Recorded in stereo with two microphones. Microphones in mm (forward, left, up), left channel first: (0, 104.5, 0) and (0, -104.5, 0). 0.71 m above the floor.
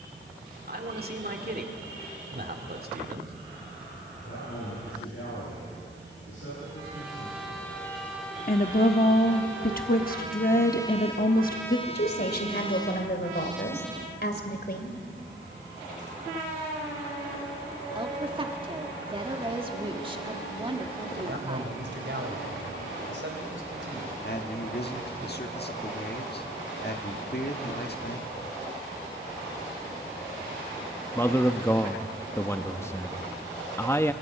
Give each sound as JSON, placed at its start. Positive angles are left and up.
{"t": 0.7, "sound": "a man speaking", "side_deg": -50, "distance_m": 2.0}
{"t": 4.2, "sound": "a man speaking", "side_deg": 75, "distance_m": 9.0}
{"t": 8.5, "sound": "a woman speaking", "side_deg": 45, "distance_m": 1.0}
{"t": 11.9, "sound": "a woman speaking", "side_deg": 50, "distance_m": 2.5}
{"t": 17.9, "sound": "a woman speaking", "side_deg": -25, "distance_m": 1.7}
{"t": 21.2, "sound": "a man speaking", "side_deg": -60, "distance_m": 4.0}
{"t": 24.2, "sound": "a man speaking", "side_deg": 50, "distance_m": 1.6}
{"t": 31.1, "sound": "a man speaking", "side_deg": 10, "distance_m": 0.7}